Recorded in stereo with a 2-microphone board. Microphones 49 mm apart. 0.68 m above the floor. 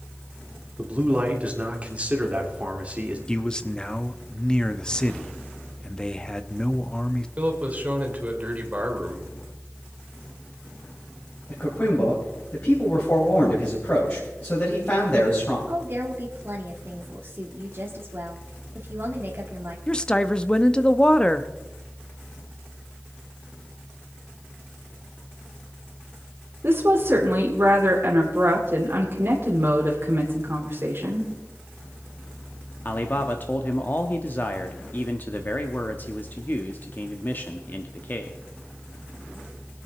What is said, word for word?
The blue light does not consider that a pharmacy. He was now near the city, and they had no army. Philip was shown into a dirty bar room. At Coquimbo, the people were forewarned of his approach, so that he found there a strong. Oh, there will be plenty of things that will suit you just as well, if you only make up your mind. Your stivers went into the water. This was certainly rather an abrupt and unconnected mode of commencing conversation. Ali Baba told him all he desired, even to the very words he was to use to gain admission into the cave.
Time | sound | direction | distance
0.8 | a man speaking | 30° right (ahead or behind) | 2 m
3.3 | a man speaking | 15° left (ahead or behind) | 0.6 m
7.4 | a man speaking | 35° right (ahead or behind) | 2.5 m
11.5 | a man speaking | 50° left (ahead or behind) | 3.5 m
15.7 | a woman speaking | 55° right (ahead or behind) | 1.7 m
19.9 | a woman speaking | 20° left (ahead or behind) | 0.6 m
26.6 | a woman speaking | 55° right (ahead or behind) | 2 m
32.9 | a man speaking | 40° left (ahead or behind) | 0.8 m